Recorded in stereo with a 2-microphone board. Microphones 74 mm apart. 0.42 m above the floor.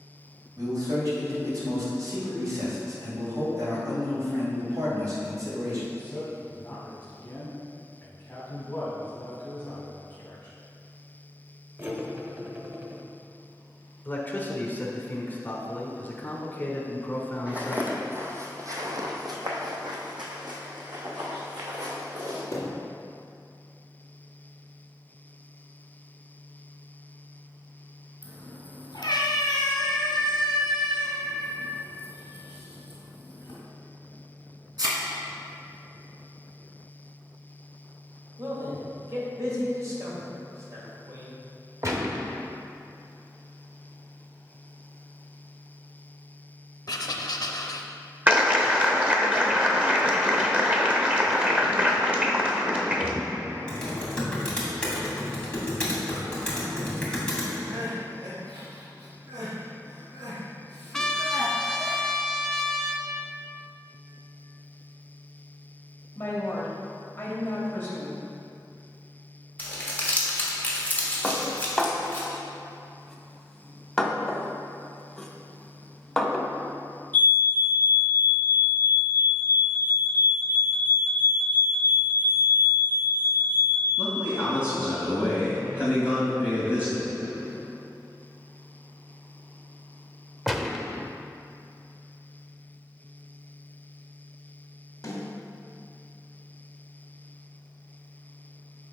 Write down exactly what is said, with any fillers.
We will search into its most secret recesses and will hope that our unknown friend will pardon us for consideration. So it was not raised again, and Captain Blood was left to his own destruction. Electricity, said the Phoenix thoughtfully, is a complicated and profound subject. Well then, get busy discovering, snapped the Queen. My lord, I am not a prisoner. Luckily, Alice was out of the way, having gone to pay a visit.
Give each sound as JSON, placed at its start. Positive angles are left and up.
{"t": 0.6, "sound": "a man speaking", "side_deg": -55, "distance_m": 2.5}
{"t": 5.9, "sound": "a man speaking", "side_deg": 25, "distance_m": 1.4}
{"t": 11.8, "sound": "cutlery clinking", "side_deg": -35, "distance_m": 1.1}
{"t": 14.1, "sound": "a man speaking", "side_deg": 25, "distance_m": 0.9}
{"t": 17.5, "sound": "footsteps", "side_deg": -15, "distance_m": 1.3}
{"t": 22.5, "sound": "a thud", "side_deg": 45, "distance_m": 1.5}
{"t": 28.2, "sound": "a cat meowing", "side_deg": 65, "distance_m": 1.8}
{"t": 34.8, "sound": "a thud", "side_deg": -70, "distance_m": 1.8}
{"t": 38.4, "sound": "a man speaking", "side_deg": -45, "distance_m": 2.0}
{"t": 41.8, "sound": "a gunshot", "side_deg": -45, "distance_m": 0.9}
{"t": 46.9, "sound": "writing", "side_deg": 60, "distance_m": 0.6}
{"t": 48.3, "sound": "a clap", "side_deg": -20, "distance_m": 0.8}
{"t": 53.7, "sound": "typing on a keyboard", "side_deg": 10, "distance_m": 2.0}
{"t": 57.6, "sound": "crying", "side_deg": -75, "distance_m": 2.5}
{"t": 60.9, "sound": "a trumpet", "side_deg": 10, "distance_m": 0.5}
{"t": 66.2, "sound": "a woman speaking", "side_deg": 25, "distance_m": 1.8}
{"t": 69.6, "sound": "crumpling", "side_deg": 20, "distance_m": 1.5}
{"t": 71.2, "sound": "dishes clattering", "side_deg": 5, "distance_m": 0.8}
{"t": 77.1, "sound": "a fire alarm", "side_deg": 25, "distance_m": 1.8}
{"t": 84.0, "sound": "a man speaking", "side_deg": -15, "distance_m": 2.5}
{"t": 90.5, "sound": "a gunshot", "side_deg": -5, "distance_m": 0.6}
{"t": 95.0, "sound": "a snare drum", "side_deg": 45, "distance_m": 1.8}